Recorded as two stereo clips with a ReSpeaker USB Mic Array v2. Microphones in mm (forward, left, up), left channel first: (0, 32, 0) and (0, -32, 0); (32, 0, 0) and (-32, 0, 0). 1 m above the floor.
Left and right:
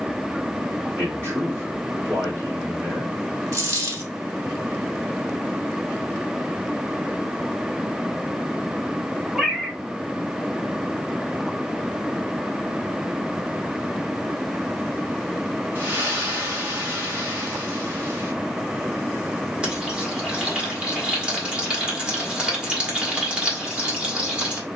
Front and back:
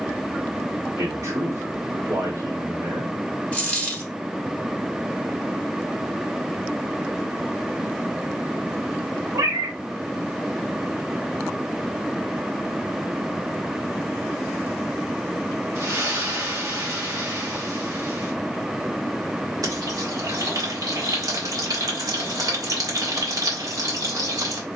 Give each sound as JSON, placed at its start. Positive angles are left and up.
{"t": 1.0, "sound": "a man speaking", "azimuth_deg": -145, "distance_m": 3.0}
{"t": 3.5, "sound": "a dropped coin", "azimuth_deg": -65, "distance_m": 1.3}
{"t": 9.3, "sound": "a cat meowing", "azimuth_deg": -170, "distance_m": 0.7}
{"t": 15.8, "sound": "a splash", "azimuth_deg": -145, "distance_m": 1.4}
{"t": 19.6, "sound": "frying", "azimuth_deg": -165, "distance_m": 1.4}